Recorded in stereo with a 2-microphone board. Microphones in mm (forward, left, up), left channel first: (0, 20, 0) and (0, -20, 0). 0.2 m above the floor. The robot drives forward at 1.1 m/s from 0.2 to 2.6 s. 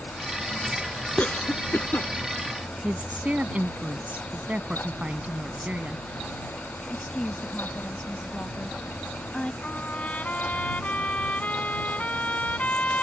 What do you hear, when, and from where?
1.2 s a cough: 40° left (ahead or behind); by 2.1 s 50° left (ahead or behind)
2.8 s a woman speaking: 40° right (ahead or behind)
6.9 s a woman speaking: 20° left (ahead or behind)
9.6 s a trumpet: 45° left (ahead or behind)